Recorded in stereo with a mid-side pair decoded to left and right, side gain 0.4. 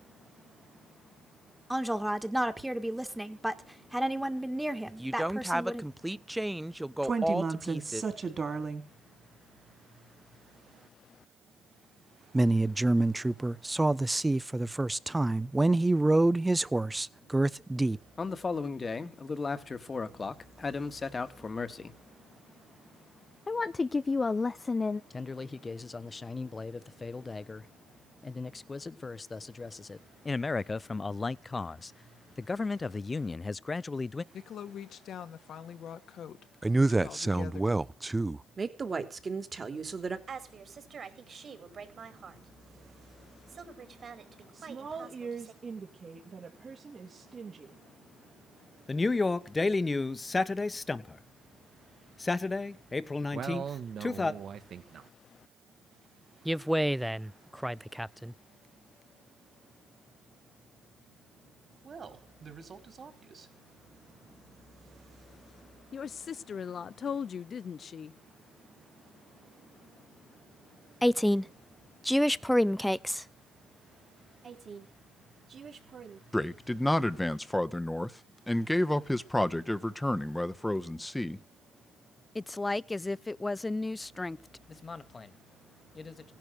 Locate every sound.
1.7 s a woman speaking: straight ahead, 2 m
4.9 s a woman speaking: 5° right, 0.9 m
7.0 s a woman speaking: 35° right, 4 m
12.3 s a man speaking: 10° right, 0.9 m
18.2 s a man speaking: 40° left, 1.9 m
23.5 s a woman speaking: 30° left, 0.7 m
25.1 s a man speaking: 30° left, 1.2 m
30.2 s a man speaking: 30° left, 0.6 m
34.3 s a woman speaking: 70° left, 1.8 m
36.6 s a man speaking: 15° right, 0.8 m
38.6 s a woman speaking: 35° right, 3 m
40.3 s a woman speaking: 50° right, 5 m
44.5 s a woman speaking: 40° right, 2.5 m
48.9 s a man speaking: 30° left, 1.5 m
53.3 s a man speaking: 55° right, 1.7 m
56.5 s a man speaking: straight ahead, 0.6 m
61.8 s a woman speaking: 45° right, 4.5 m
65.9 s a woman speaking: 55° left, 0.6 m
71.0 s a woman speaking: 10° left, 0.9 m
74.4 s a woman speaking: 50° right, 4.5 m
76.3 s a man speaking: 15° left, 1.4 m
82.3 s a woman speaking: 20° left, 0.6 m
84.7 s a man speaking: 35° left, 2 m